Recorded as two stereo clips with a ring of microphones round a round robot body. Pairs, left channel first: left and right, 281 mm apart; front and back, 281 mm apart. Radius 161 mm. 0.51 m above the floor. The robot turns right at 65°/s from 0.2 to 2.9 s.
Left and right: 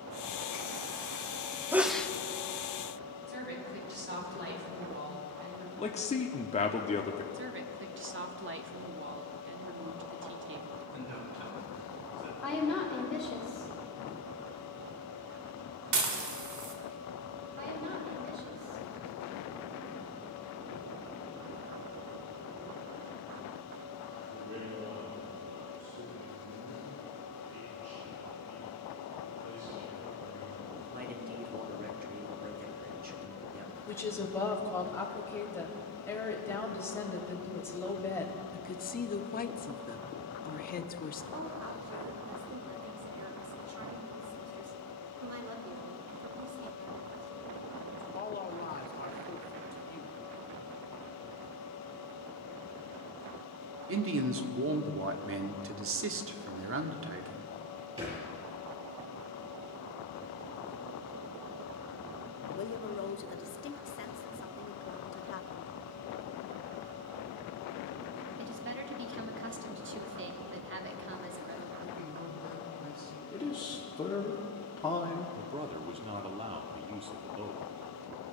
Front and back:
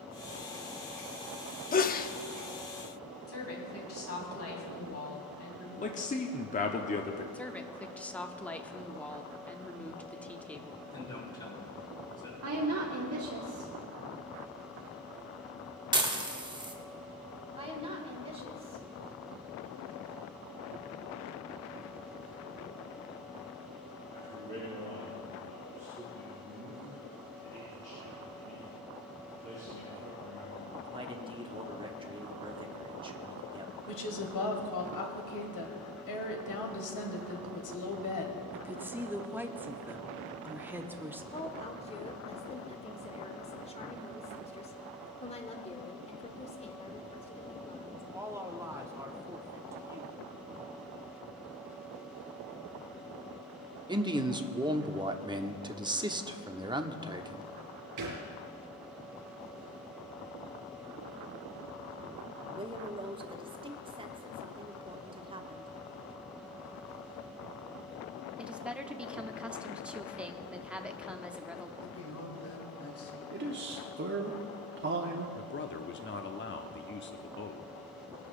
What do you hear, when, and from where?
1.7 s a sneeze: 15° right, 0.8 m; by 2.1 s 15° left, 0.8 m
3.3 s a woman speaking: 35° right, 4.5 m
5.8 s a man speaking: 40° left, 0.8 m
7.3 s a woman speaking: 85° right, 1.1 m
10.9 s a man speaking: 75° right, 5.5 m
12.4 s a woman speaking: 175° left, 1.4 m
15.9 s dishes clattering: 105° right, 1.4 m
17.6 s a woman speaking: 110° right, 3 m
24.1 s a man speaking: 75° right, 6 m
30.9 s a man speaking: 120° right, 1.5 m
33.9 s a woman speaking: 10° left, 2.5 m
38.5 s a woman speaking: 105° left, 0.7 m
41.3 s a woman speaking: 65° right, 1.6 m
48.1 s a man speaking: 105° left, 0.9 m
53.9 s a man speaking: 110° right, 0.9 m
58.0 s a thud: 165° right, 4.5 m
62.5 s a woman speaking: 115° left, 0.9 m
68.4 s a woman speaking: 95° right, 1.0 m
71.8 s a man speaking: 35° right, 2 m
73.3 s a man speaking: 155° left, 0.9 m
75.3 s a man speaking: 25° right, 0.8 m